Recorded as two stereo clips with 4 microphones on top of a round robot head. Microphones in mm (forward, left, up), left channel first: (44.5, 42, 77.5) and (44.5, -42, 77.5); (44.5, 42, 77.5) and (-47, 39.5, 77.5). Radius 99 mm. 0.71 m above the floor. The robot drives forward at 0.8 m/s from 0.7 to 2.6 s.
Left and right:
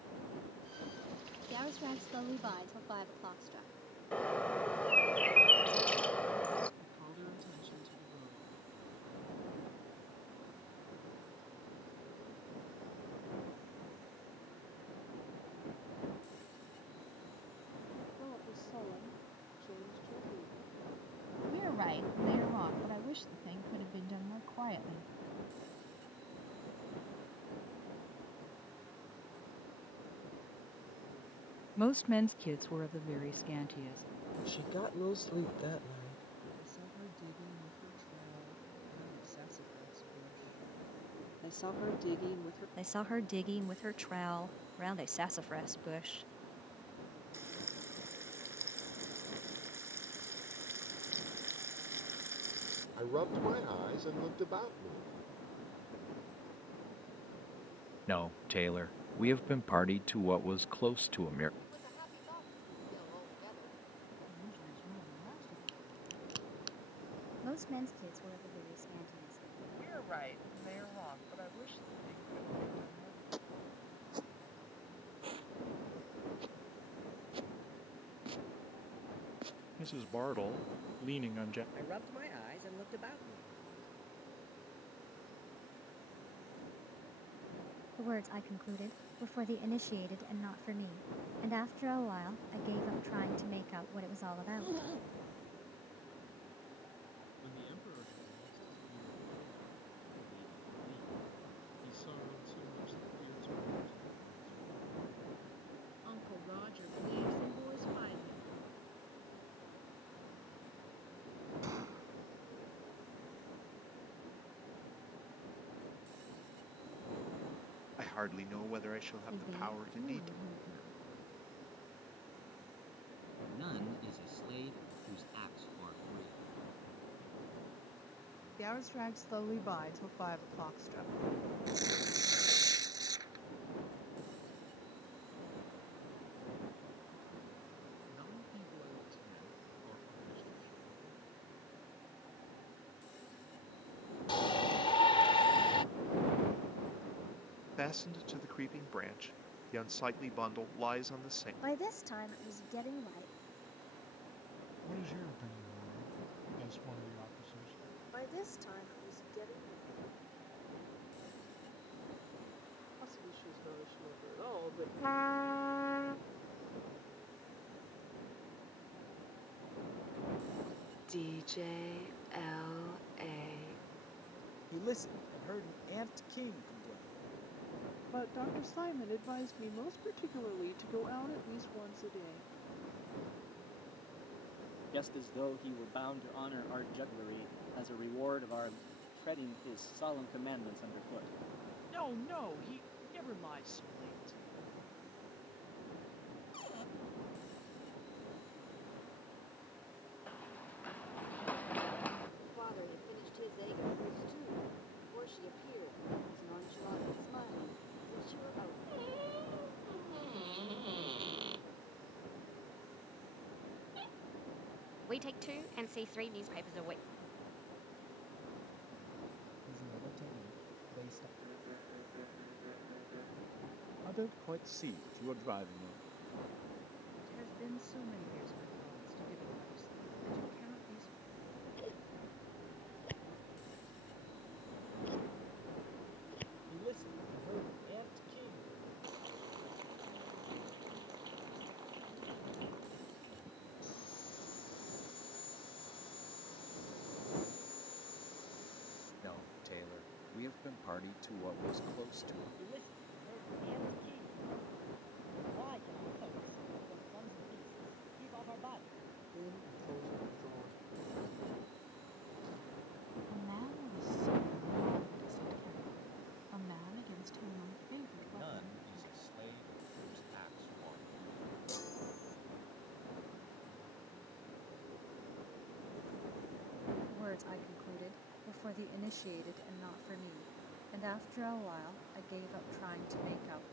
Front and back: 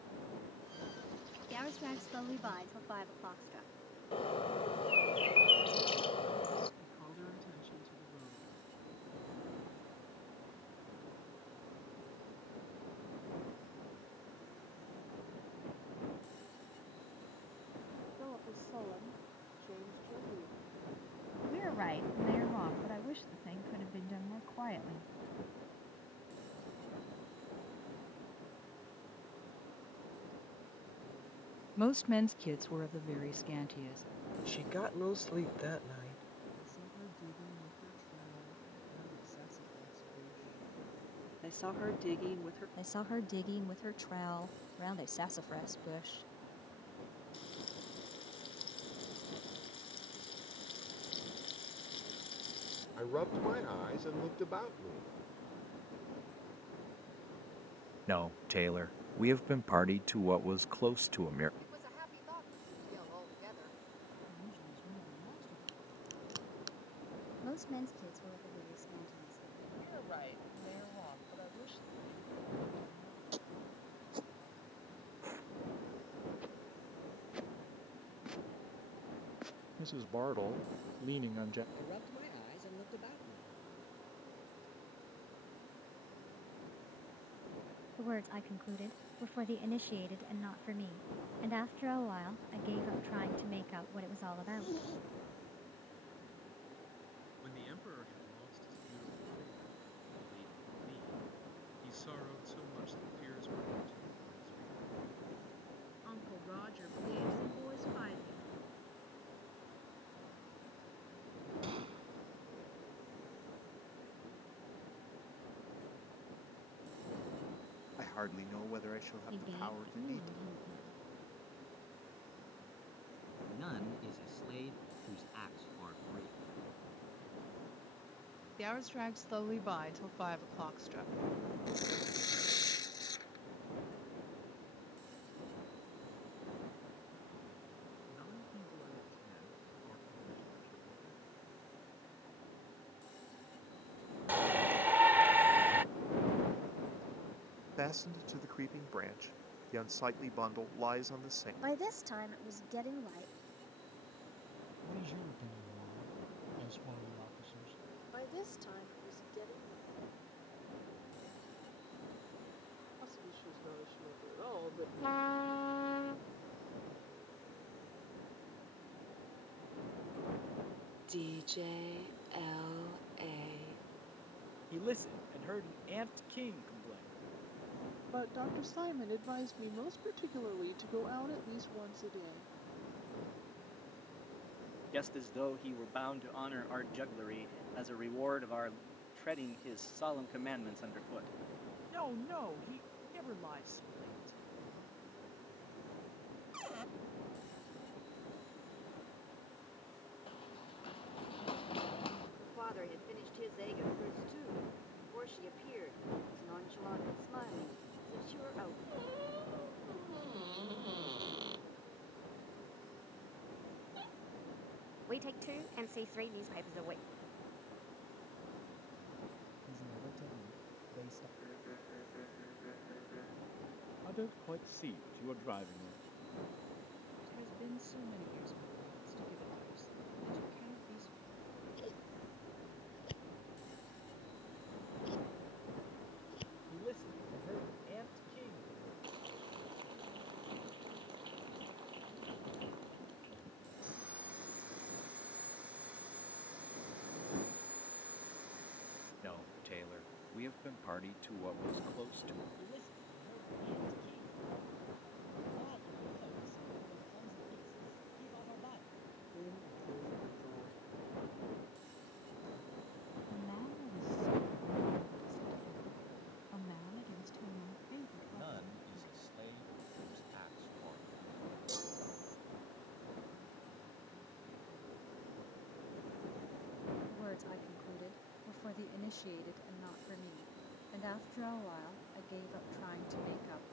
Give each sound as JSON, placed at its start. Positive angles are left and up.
{"t": 1.5, "sound": "a woman speaking", "azimuth_deg": -75}
{"t": 4.1, "sound": "a bird", "azimuth_deg": 15}
{"t": 6.8, "sound": "a woman speaking", "azimuth_deg": -80}
{"t": 18.2, "sound": "a woman speaking", "azimuth_deg": 120}
{"t": 21.5, "sound": "a woman speaking", "azimuth_deg": -75}
{"t": 31.8, "sound": "a woman speaking", "azimuth_deg": 50}
{"t": 34.4, "sound": "a woman speaking", "azimuth_deg": 80}
{"t": 36.6, "sound": "a woman speaking", "azimuth_deg": -55}
{"t": 41.4, "sound": "a woman speaking", "azimuth_deg": 75}
{"t": 42.8, "sound": "a woman speaking", "azimuth_deg": -15}
{"t": 47.3, "sound": "frying", "azimuth_deg": -30}
{"t": 53.0, "sound": "a man speaking", "azimuth_deg": -85}
{"t": 58.1, "sound": "a man speaking", "azimuth_deg": 140}
{"t": 61.6, "sound": "a woman speaking", "azimuth_deg": 125}
{"t": 64.3, "sound": "a man speaking", "azimuth_deg": 15}
{"t": 65.7, "sound": "a crack", "azimuth_deg": -125}
{"t": 67.4, "sound": "a woman speaking", "azimuth_deg": -45}
{"t": 69.8, "sound": "a woman speaking", "azimuth_deg": 20}
{"t": 73.3, "sound": "footsteps", "azimuth_deg": 180}
{"t": 79.8, "sound": "a man speaking", "azimuth_deg": 175}
{"t": 81.8, "sound": "a man speaking", "azimuth_deg": -25}
{"t": 88.0, "sound": "a woman speaking", "azimuth_deg": -120}
{"t": 94.4, "sound": "a zipper", "azimuth_deg": -20}
{"t": 97.4, "sound": "a man speaking", "azimuth_deg": 85}
{"t": 106.0, "sound": "a woman speaking", "azimuth_deg": -90}
{"t": 111.6, "sound": "a gunshot", "azimuth_deg": -150}
{"t": 118.0, "sound": "a man speaking", "azimuth_deg": -15}
{"t": 119.3, "sound": "a woman speaking", "azimuth_deg": -150}
{"t": 123.5, "sound": "a man speaking", "azimuth_deg": -85}
{"t": 128.6, "sound": "a woman speaking", "azimuth_deg": 100}
{"t": 131.7, "sound": "tearing paper", "azimuth_deg": -50}
{"t": 138.1, "sound": "a man speaking", "azimuth_deg": -70}
{"t": 144.3, "sound": "a shout", "azimuth_deg": 110}
{"t": 147.8, "sound": "a man speaking", "azimuth_deg": 165}
{"t": 151.6, "sound": "a woman speaking", "azimuth_deg": 135}
{"t": 154.8, "sound": "a man speaking", "azimuth_deg": 180}
{"t": 158.1, "sound": "a woman speaking", "azimuth_deg": 40}
{"t": 163.0, "sound": "a woman speaking", "azimuth_deg": -135}
{"t": 165.0, "sound": "a trumpet", "azimuth_deg": 30}
{"t": 171.1, "sound": "a woman speaking", "azimuth_deg": 170}
{"t": 174.7, "sound": "a man speaking", "azimuth_deg": 120}
{"t": 178.1, "sound": "a woman speaking", "azimuth_deg": 140}
{"t": 184.9, "sound": "a man speaking", "azimuth_deg": 80}
{"t": 191.9, "sound": "a woman speaking", "azimuth_deg": 160}
{"t": 196.5, "sound": "a cupboard door", "azimuth_deg": 100}
{"t": 200.3, "sound": "running footsteps", "azimuth_deg": 20}
{"t": 202.4, "sound": "a woman speaking", "azimuth_deg": 75}
{"t": 208.9, "sound": "a squeak", "azimuth_deg": -125}
{"t": 215.1, "sound": "a woman speaking", "azimuth_deg": -165}
{"t": 219.7, "sound": "a man speaking", "azimuth_deg": -120}
{"t": 221.4, "sound": "a violin", "azimuth_deg": -70}
{"t": 224.1, "sound": "a man speaking", "azimuth_deg": -55}
{"t": 227.2, "sound": "a woman speaking", "azimuth_deg": -175}
{"t": 231.2, "sound": "scissors", "azimuth_deg": 20}
{"t": 236.7, "sound": "a man speaking", "azimuth_deg": -80}
{"t": 239.0, "sound": "a clap", "azimuth_deg": -135}
{"t": 243.8, "sound": "sawing", "azimuth_deg": 105}
{"t": 249.2, "sound": "a man speaking", "azimuth_deg": 65}
{"t": 252.6, "sound": "a man speaking", "azimuth_deg": -20}
{"t": 259.3, "sound": "a drawer", "azimuth_deg": -65}
{"t": 263.3, "sound": "a woman speaking", "azimuth_deg": -55}
{"t": 268.2, "sound": "a man speaking", "azimuth_deg": -130}
{"t": 271.7, "sound": "a chime", "azimuth_deg": 140}
{"t": 277.1, "sound": "a woman speaking", "azimuth_deg": -50}